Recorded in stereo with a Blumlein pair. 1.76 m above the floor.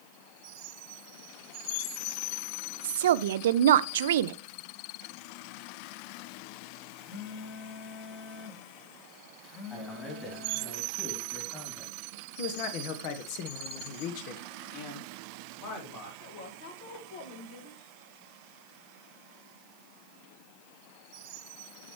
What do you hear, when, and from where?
2.8 s a woman speaking: 60° right, 0.5 m
7.0 s a phone buzzing: 35° left, 2.5 m
9.7 s a man speaking: 20° left, 3.5 m
12.4 s a man speaking: 45° left, 1.3 m
14.7 s a man speaking: 50° left, 4.5 m
16.2 s a woman speaking: 50° left, 2 m